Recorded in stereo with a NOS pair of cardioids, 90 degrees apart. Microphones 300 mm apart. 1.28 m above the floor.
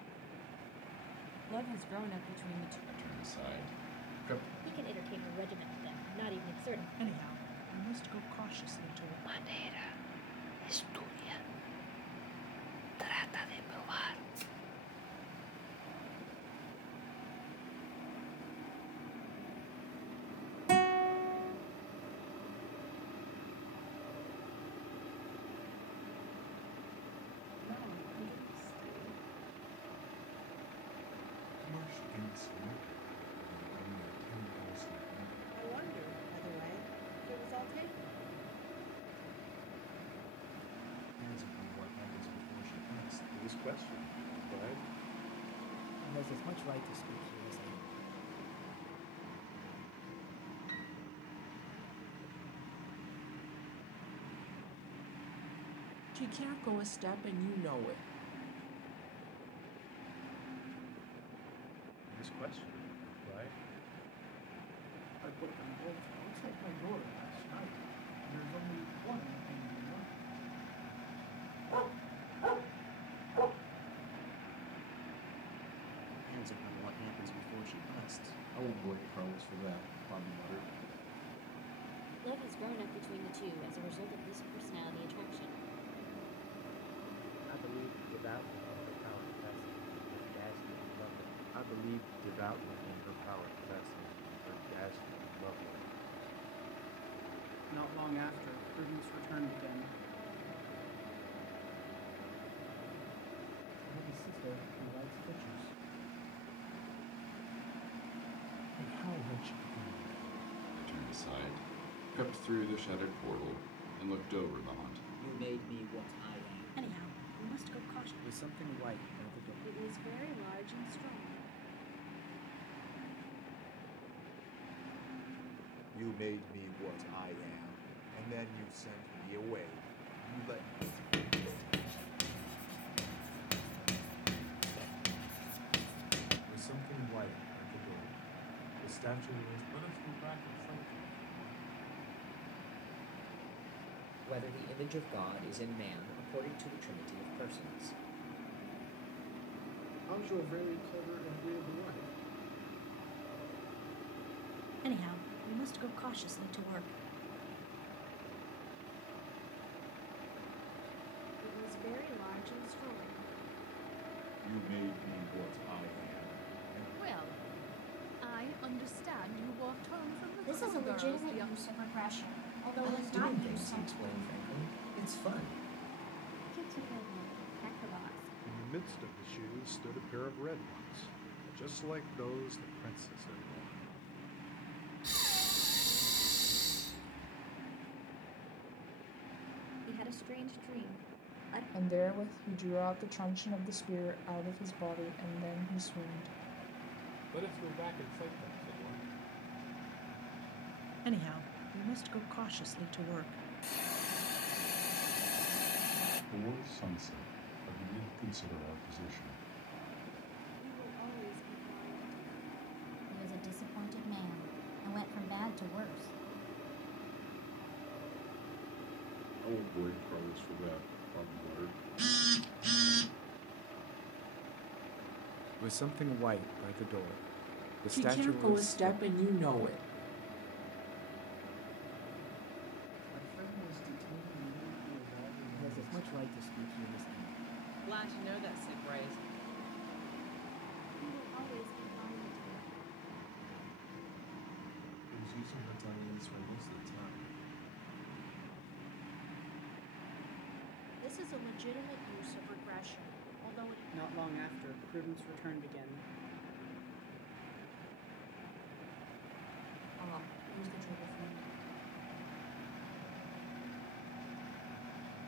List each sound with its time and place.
1.5 s a woman speaking: 5° right, 1.1 m
2.9 s a man speaking: 25° right, 1.9 m
4.7 s a woman speaking: 25° right, 1.0 m
7.0 s a woman speaking: 60° right, 0.9 m
9.2 s whispering: 5° right, 0.6 m
14.3 s a thud: 55° right, 1.7 m
20.7 s a guitar: 65° right, 2.0 m
27.6 s a woman speaking: 35° right, 1.2 m
31.6 s a man speaking: 30° right, 1.9 m
35.5 s a woman speaking: 30° right, 1.0 m
41.2 s a man speaking: 70° right, 2.5 m
43.3 s a man speaking: 30° right, 1.4 m
46.0 s a man speaking: 60° left, 0.6 m
50.7 s a piano: 20° right, 2 m
56.1 s a woman speaking: 45° right, 0.8 m
62.1 s a man speaking: straight ahead, 0.9 m
65.2 s a man speaking: 65° right, 1.7 m
71.7 s a dog barking: 55° right, 2 m
76.3 s a man speaking: 55° right, 1.1 m
78.5 s a man speaking: 10° right, 1.3 m
82.2 s a woman speaking: 20° right, 1.0 m
87.5 s a man speaking: 30° left, 0.5 m
91.5 s a man speaking: 65° right, 0.5 m
97.7 s a man speaking: 55° right, 1.1 m
103.9 s a man speaking: 60° right, 1.1 m
108.8 s a man speaking: straight ahead, 0.9 m
110.8 s a man speaking: 25° right, 1.8 m
115.2 s a man speaking: 15° right, 1.9 m
116.8 s a woman speaking: 35° right, 1.1 m
118.2 s a man speaking: 40° right, 0.7 m
119.6 s a woman speaking: 35° right, 0.9 m
125.9 s a man speaking: 10° right, 0.7 m
130.8 s writing: 5° left, 0.7 m
136.5 s a man speaking: 55° right, 2.0 m
139.7 s a man speaking: 65° right, 2 m
144.3 s a man speaking: 25° right, 1.2 m
150.1 s a man speaking: 60° right, 1.9 m
154.8 s a woman speaking: 70° right, 1.2 m
161.4 s a woman speaking: 65° right, 1.3 m
164.4 s a man speaking: 65° right, 1.3 m
166.9 s a woman speaking: 65° right, 0.6 m
170.5 s a woman speaking: 60° right, 2 m
172.8 s a man speaking: 70° right, 2 m
176.5 s a woman speaking: 20° right, 1.6 m
178.4 s a man speaking: 5° left, 0.5 m
185.0 s breathing: 25° right, 1.9 m
189.9 s a woman speaking: 25° right, 0.9 m
191.7 s a woman speaking: 10° left, 0.8 m
197.3 s a man speaking: 20° right, 1.0 m
201.1 s a woman speaking: 50° right, 0.6 m
203.6 s a hiss: 30° left, 0.7 m
206.3 s a man speaking: 30° right, 2.0 m
210.6 s a woman speaking: 30° right, 0.8 m
213.1 s a woman speaking: 10° right, 1.2 m
219.4 s a man speaking: 50° right, 1.7 m
222.0 s a phone buzzing: 45° right, 1.1 m
225.6 s a man speaking: 60° right, 0.5 m
227.9 s a woman speaking: 35° right, 1.0 m
233.1 s a man speaking: 60° right, 2 m
235.5 s a man speaking: 50° right, 0.6 m
237.9 s a woman speaking: 45° right, 1.2 m
241.0 s a woman speaking: 65° right, 2 m
245.1 s a man speaking: 65° right, 2 m
251.0 s a woman speaking: 40° right, 0.8 m
253.9 s a man speaking: 35° right, 1.2 m
260.0 s a woman speaking: 45° right, 1.9 m